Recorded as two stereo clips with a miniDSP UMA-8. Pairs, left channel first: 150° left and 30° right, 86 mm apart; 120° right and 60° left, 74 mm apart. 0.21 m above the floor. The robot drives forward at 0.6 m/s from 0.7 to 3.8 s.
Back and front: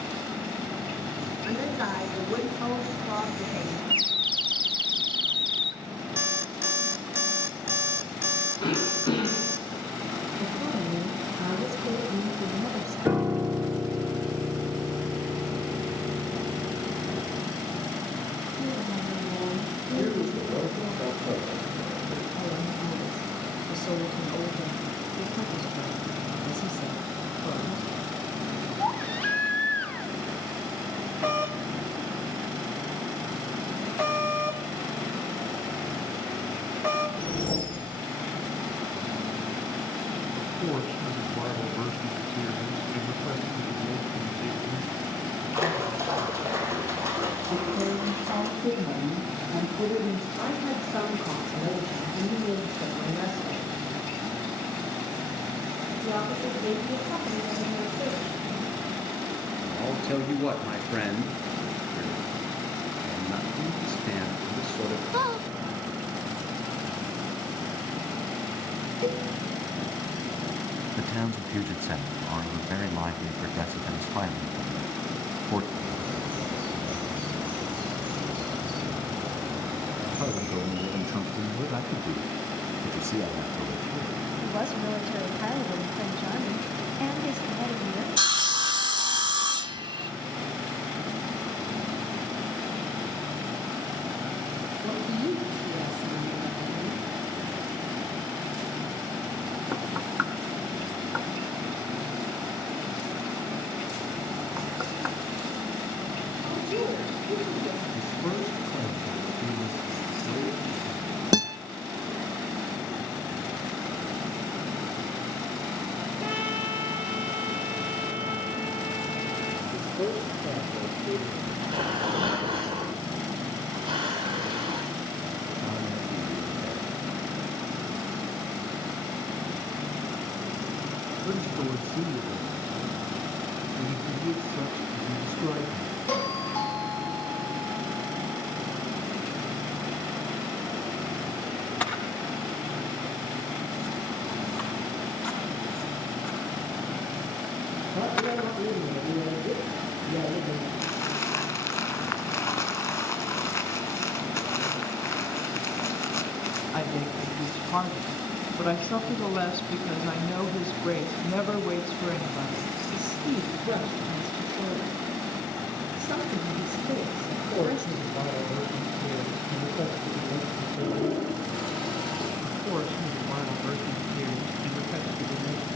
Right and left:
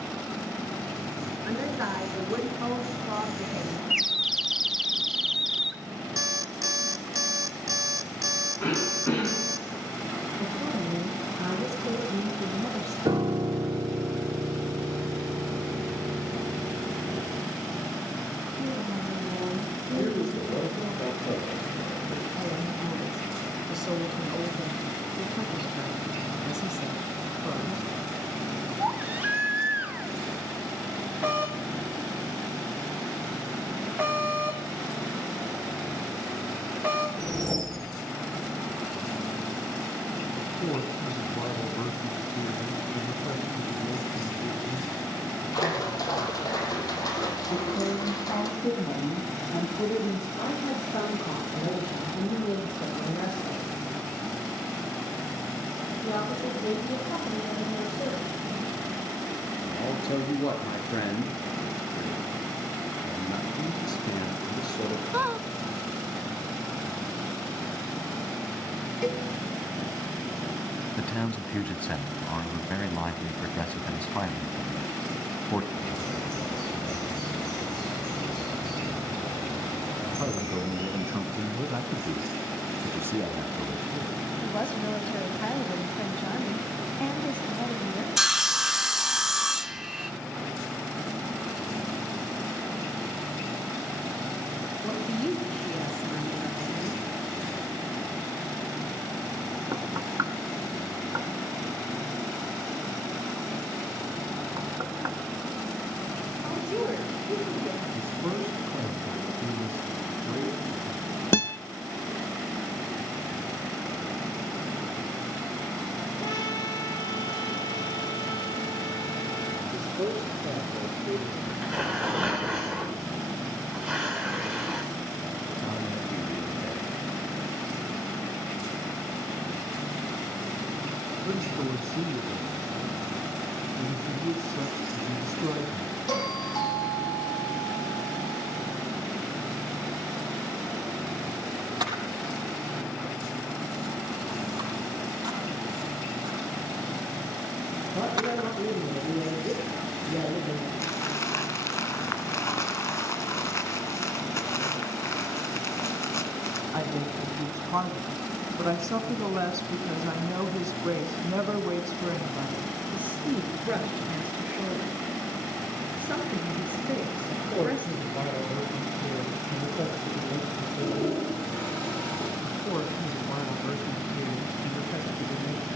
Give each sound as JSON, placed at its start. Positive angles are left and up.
{"t": 1.4, "sound": "a woman speaking", "azimuth_deg": 20, "distance_m": 3.0}
{"t": 3.9, "sound": "a bird", "azimuth_deg": -25, "distance_m": 0.6}
{"t": 6.2, "sound": "an alarm clock", "azimuth_deg": 30, "distance_m": 1.2}
{"t": 8.6, "sound": "throat clearing", "azimuth_deg": 180, "distance_m": 3.5}
{"t": 10.4, "sound": "a woman speaking", "azimuth_deg": 15, "distance_m": 4.0}
{"t": 13.1, "sound": "a piano", "azimuth_deg": 35, "distance_m": 0.7}
{"t": 18.6, "sound": "a woman speaking", "azimuth_deg": 85, "distance_m": 5.5}
{"t": 20.0, "sound": "a man speaking", "azimuth_deg": -110, "distance_m": 6.5}
{"t": 22.3, "sound": "a woman speaking", "azimuth_deg": 140, "distance_m": 2.0}
{"t": 28.8, "sound": "a baby crying", "azimuth_deg": 95, "distance_m": 1.1}
{"t": 31.2, "sound": "a doorbell", "azimuth_deg": 20, "distance_m": 2.0}
{"t": 37.2, "sound": "a whoosh", "azimuth_deg": 155, "distance_m": 4.0}
{"t": 40.3, "sound": "a man speaking", "azimuth_deg": -125, "distance_m": 2.5}
{"t": 45.5, "sound": "a splash", "azimuth_deg": -90, "distance_m": 3.5}
{"t": 47.5, "sound": "a woman speaking", "azimuth_deg": -85, "distance_m": 7.0}
{"t": 50.4, "sound": "a woman speaking", "azimuth_deg": -120, "distance_m": 8.0}
{"t": 56.0, "sound": "a woman speaking", "azimuth_deg": -95, "distance_m": 6.0}
{"t": 59.6, "sound": "a man speaking", "azimuth_deg": -130, "distance_m": 3.0}
{"t": 65.1, "sound": "a squeak", "azimuth_deg": 0, "distance_m": 0.5}
{"t": 69.0, "sound": "a cowbell", "azimuth_deg": -25, "distance_m": 2.5}
{"t": 71.0, "sound": "a man speaking", "azimuth_deg": -65, "distance_m": 1.3}
{"t": 75.7, "sound": "a bird", "azimuth_deg": -100, "distance_m": 9.5}
{"t": 80.1, "sound": "a man speaking", "azimuth_deg": 15, "distance_m": 2.0}
{"t": 84.4, "sound": "a woman speaking", "azimuth_deg": -85, "distance_m": 1.2}
{"t": 88.2, "sound": "sawing", "azimuth_deg": -25, "distance_m": 0.7}
{"t": 94.8, "sound": "a woman speaking", "azimuth_deg": -40, "distance_m": 2.0}
{"t": 99.7, "sound": "knocking", "azimuth_deg": 35, "distance_m": 1.3}
{"t": 106.4, "sound": "a woman speaking", "azimuth_deg": -20, "distance_m": 9.0}
{"t": 107.9, "sound": "a man speaking", "azimuth_deg": 105, "distance_m": 2.0}
{"t": 111.3, "sound": "a guitar", "azimuth_deg": -65, "distance_m": 0.7}
{"t": 116.2, "sound": "a trumpet", "azimuth_deg": -100, "distance_m": 4.0}
{"t": 119.7, "sound": "a man speaking", "azimuth_deg": 85, "distance_m": 5.5}
{"t": 121.5, "sound": "tearing paper", "azimuth_deg": -20, "distance_m": 8.5}
{"t": 125.5, "sound": "a man speaking", "azimuth_deg": -65, "distance_m": 4.5}
{"t": 131.2, "sound": "a man speaking", "azimuth_deg": 30, "distance_m": 2.0}
{"t": 136.1, "sound": "a doorbell", "azimuth_deg": -140, "distance_m": 9.5}
{"t": 141.8, "sound": "a camera shutter", "azimuth_deg": 80, "distance_m": 4.5}
{"t": 147.9, "sound": "a man speaking", "azimuth_deg": -10, "distance_m": 5.0}
{"t": 150.8, "sound": "crumpling", "azimuth_deg": -160, "distance_m": 1.8}
{"t": 156.7, "sound": "a woman speaking", "azimuth_deg": 85, "distance_m": 1.7}
{"t": 162.9, "sound": "a woman speaking", "azimuth_deg": -5, "distance_m": 3.5}
{"t": 167.3, "sound": "a man speaking", "azimuth_deg": -175, "distance_m": 6.0}
{"t": 170.6, "sound": "a toilet flushing", "azimuth_deg": 180, "distance_m": 6.0}
{"t": 172.4, "sound": "a man speaking", "azimuth_deg": -95, "distance_m": 1.5}